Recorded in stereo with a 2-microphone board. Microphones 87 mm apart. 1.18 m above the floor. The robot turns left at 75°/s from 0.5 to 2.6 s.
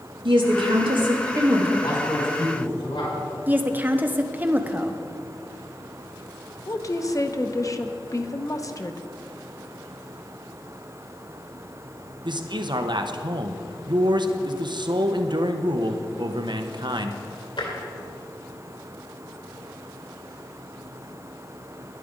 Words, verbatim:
He is the Countess of Pimlico. He is the Countess of Pimlico. What do you say to a dish of beef and mustard? This is our last home. Yours is the sole enduring rule over mankind.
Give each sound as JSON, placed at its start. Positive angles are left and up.
{"t": 0.2, "sound": "a woman speaking", "azimuth_deg": -75, "distance_m": 2.0}
{"t": 1.8, "sound": "a man speaking", "azimuth_deg": 140, "distance_m": 5.0}
{"t": 3.5, "sound": "a woman speaking", "side_deg": -20, "distance_m": 0.8}
{"t": 6.7, "sound": "a woman speaking", "side_deg": 40, "distance_m": 0.8}
{"t": 12.2, "sound": "a man speaking", "side_deg": -60, "distance_m": 0.9}
{"t": 17.6, "sound": "tapping", "side_deg": 75, "distance_m": 2.5}